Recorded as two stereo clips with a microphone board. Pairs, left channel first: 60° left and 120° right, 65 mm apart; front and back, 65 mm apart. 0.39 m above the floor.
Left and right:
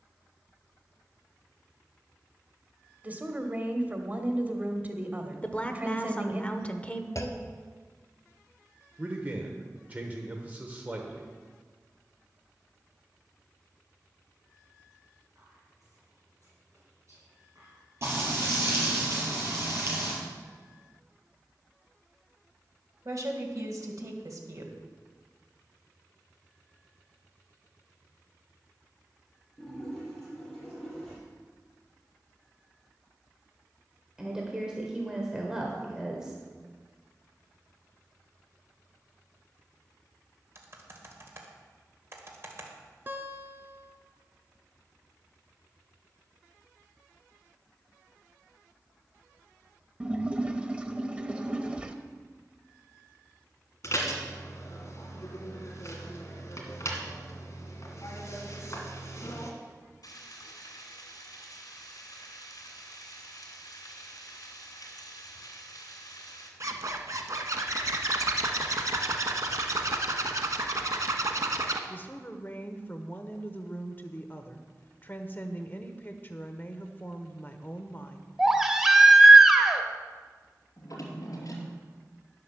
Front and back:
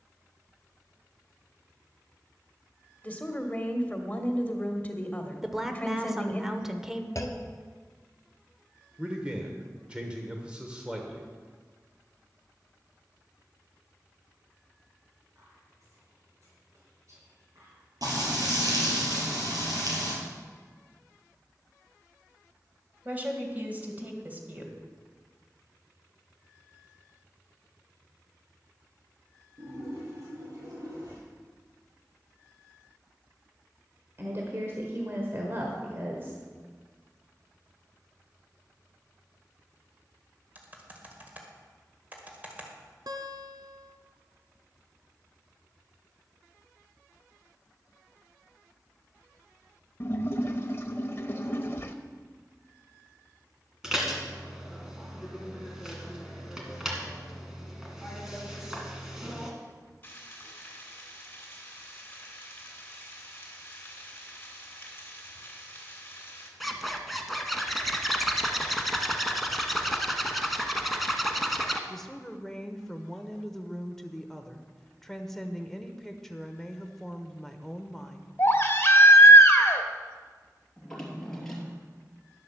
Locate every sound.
3.0 s a woman speaking: 65° right, 1.4 m
5.4 s a woman speaking: 105° left, 0.9 m
7.2 s a clunk: 35° left, 1.1 m
9.0 s a man speaking: 130° right, 1.2 m
15.3 s whispering: 160° right, 4.5 m
18.0 s frying: 165° right, 4 m
23.1 s a woman speaking: 125° right, 2.0 m
29.6 s a splash: 150° left, 5.5 m
34.2 s a woman speaking: 170° left, 1.6 m
40.5 s typing on a keyboard: 130° right, 1.8 m
43.1 s a guitar: straight behind, 1.3 m
50.0 s a splash: 55° right, 0.8 m
53.8 s dishes clattering: 95° left, 2 m
60.0 s frying: 60° left, 3 m
66.6 s a zipper: 90° right, 1.1 m
71.9 s a woman speaking: 80° left, 0.9 m
78.4 s a baby crying: 45° right, 1.1 m
80.8 s a drawer: 80° left, 3 m